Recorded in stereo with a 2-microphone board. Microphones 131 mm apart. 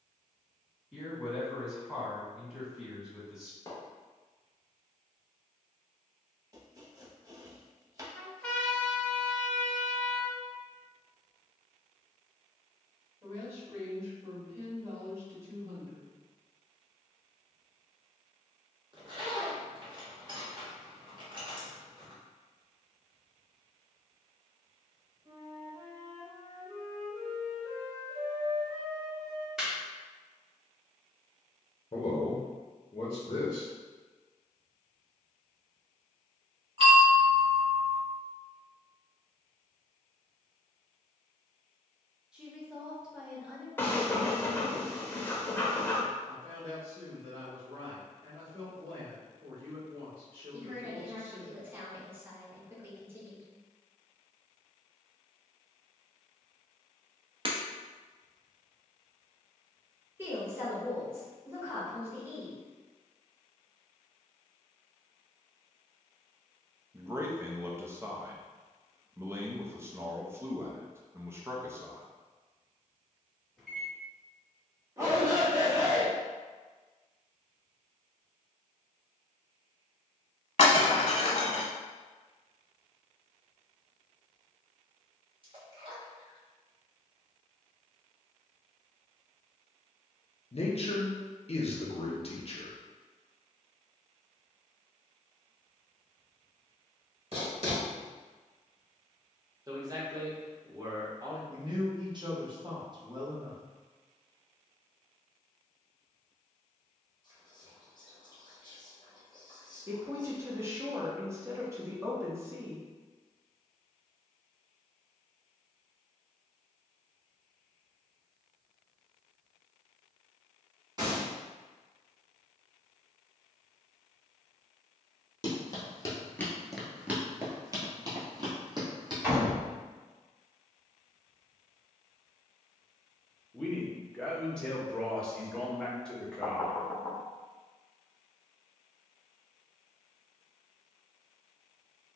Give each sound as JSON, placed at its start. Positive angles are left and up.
{"t": 0.9, "sound": "a man speaking", "side_deg": -5, "distance_m": 1.8}
{"t": 3.6, "sound": "a splash", "side_deg": 20, "distance_m": 1.2}
{"t": 6.5, "sound": "chopping", "side_deg": -30, "distance_m": 0.7}
{"t": 8.2, "sound": "a trumpet", "side_deg": 10, "distance_m": 0.8}
{"t": 13.2, "sound": "a woman speaking", "side_deg": -25, "distance_m": 1.9}
{"t": 18.9, "sound": "a zipper", "side_deg": -35, "distance_m": 1.0}
{"t": 25.2, "sound": "a flute", "side_deg": -30, "distance_m": 1.3}
{"t": 29.6, "sound": "laughter", "side_deg": -5, "distance_m": 0.8}
{"t": 31.9, "sound": "a man speaking", "side_deg": 35, "distance_m": 0.8}
{"t": 36.8, "sound": "a bell", "side_deg": -45, "distance_m": 1.0}
{"t": 42.3, "sound": "a woman speaking", "side_deg": -5, "distance_m": 1.0}
{"t": 43.8, "sound": "breathing", "side_deg": 15, "distance_m": 0.6}
{"t": 46.2, "sound": "a man speaking", "side_deg": -40, "distance_m": 1.9}
{"t": 50.5, "sound": "a woman speaking", "side_deg": -15, "distance_m": 1.1}
{"t": 57.5, "sound": "breaking glass", "side_deg": -40, "distance_m": 0.6}
{"t": 60.2, "sound": "a woman speaking", "side_deg": -15, "distance_m": 1.3}
{"t": 66.9, "sound": "a man speaking", "side_deg": -20, "distance_m": 0.5}
{"t": 73.6, "sound": "a microwave", "side_deg": 0, "distance_m": 1.2}
{"t": 75.0, "sound": "a shout", "side_deg": -25, "distance_m": 1.5}
{"t": 80.6, "sound": "breaking glass", "side_deg": 50, "distance_m": 1.0}
{"t": 85.4, "sound": "a splash", "side_deg": -40, "distance_m": 1.2}
{"t": 90.5, "sound": "a man speaking", "side_deg": 50, "distance_m": 0.7}
{"t": 97.3, "sound": "writing", "side_deg": -45, "distance_m": 1.4}
{"t": 99.7, "sound": "a man speaking", "side_deg": -30, "distance_m": 1.0}
{"t": 101.5, "sound": "a man speaking", "side_deg": -35, "distance_m": 0.8}
{"t": 107.2, "sound": "whispering", "side_deg": 35, "distance_m": 1.2}
{"t": 109.9, "sound": "a woman speaking", "side_deg": -20, "distance_m": 0.8}
{"t": 121.0, "sound": "a gunshot", "side_deg": -30, "distance_m": 1.5}
{"t": 125.4, "sound": "running footsteps", "side_deg": 35, "distance_m": 1.2}
{"t": 129.2, "sound": "a door slam", "side_deg": -20, "distance_m": 1.5}
{"t": 133.5, "sound": "a man speaking", "side_deg": 5, "distance_m": 0.9}
{"t": 136.4, "sound": "knocking", "side_deg": 30, "distance_m": 0.5}